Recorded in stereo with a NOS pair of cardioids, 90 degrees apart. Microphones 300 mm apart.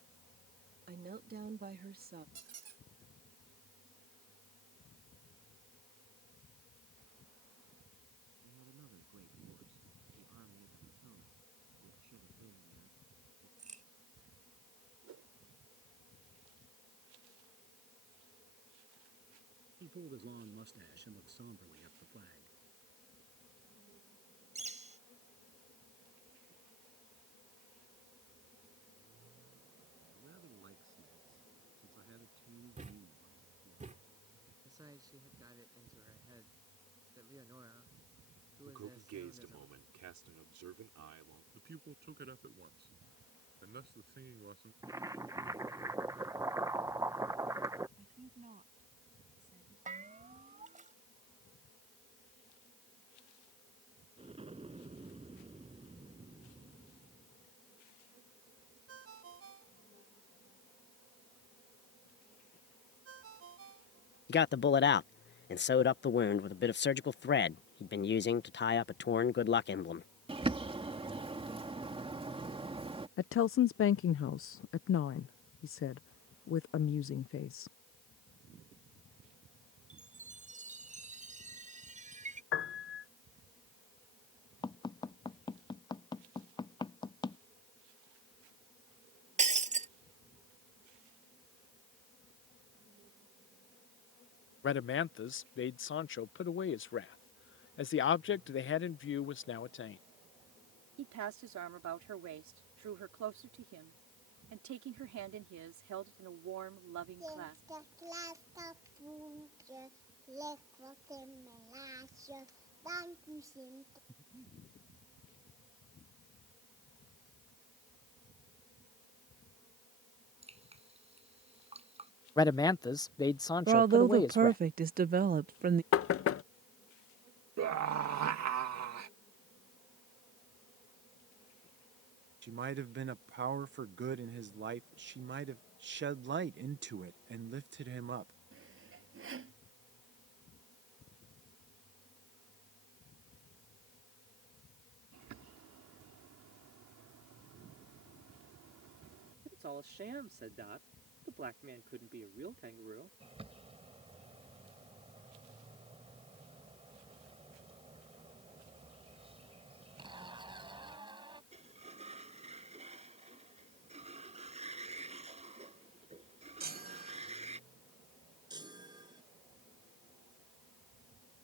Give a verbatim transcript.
I knelt down by her side. We had another great horse, the Army of the Potomac, which should have been there. He pulled his long mustache and looked somberly up the flag. I rather like snakes, since I had a tame dream about it. Besides, she had got it into her head that Leonora, who was Mukoki gazed a moment, cast an observant eye along. The pupil took it up at once, and thus the singing lesson... I think not. He got the bullet out and sewed up the wound with a bit of surgical thread he'd been using to tie up a torn good luck emblem. At Tellson's banking house at nine, he said, with a musing face. Rhadamanthus bade Sancho put away his wrath, as the object they had in view was now attained. He passed his arm about her waist, drew her closer to him, and taking her hand in his, held it in a warm, loving clasp. Rhadamanthus bade Sancho put away his wrath. Although the perfect is developed from the... She might have been a power for good in his life. She might have shed light into it and lifted him up. It's all a sham, said Dot. The black man couldn't be a real kangaroo.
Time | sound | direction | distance
0.9 | a woman speaking | 30° right | ?
2.4 | a squeak | 60° right | ?
8.4 | a man speaking | 70° right | ?
13.6 | a crack | 25° right | ?
15.0 | a whoosh | 60° right | ?
19.8 | a man speaking | 35° right | ?
24.6 | a bird | 20° right | ?
30.1 | a man speaking | 40° right | ?
32.8 | a thud | 25° right | ?
34.6 | a man speaking | 10° right | ?
38.6 | a man speaking | 65° right | ?
41.5 | a man speaking | 35° right | ?
44.8 | boiling | 10° right | ?
48.0 | a woman speaking | 25° right | ?
49.9 | a bell | 25° right | ?
54.2 | an explosion | 20° right | ?
58.9 | a ringtone | 50° right | ?
64.3 | a man speaking | 35° left | ?
70.3 | a bird | 20° right | ?
73.2 | a woman speaking | 45° left | ?
79.9 | a chime | 25° right | ?
82.5 | a piano | 45° left | ?
84.6 | tapping | 15° left | ?
89.4 | breaking glass | 25° right | ?
94.6 | a man speaking | 40° left | ?
101.0 | a woman speaking | 70° right | ?
107.2 | singing | 10° right | ?
114.1 | breathing | 10° right | ?
120.4 | dripping | 20° right | ?
122.4 | a man speaking | 15° left | ?
123.7 | a woman speaking | 30° right | ?
125.9 | knocking | 50° left | ?
127.6 | a scream | 60° right | ?
132.4 | a man speaking | 40° right | ?
138.5 | sawing | 45° right | ?
145.1 | a bird | 70° right | ?
149.4 | a man speaking | 30° right | ?
153.2 | a bird | 20° right | ?
160.0 | a zipper | 15° right | ?
161.5 | a sliding door | 20° right | ?
166.6 | a chime | 30° right | ?
168.5 | a chime | 15° right | ?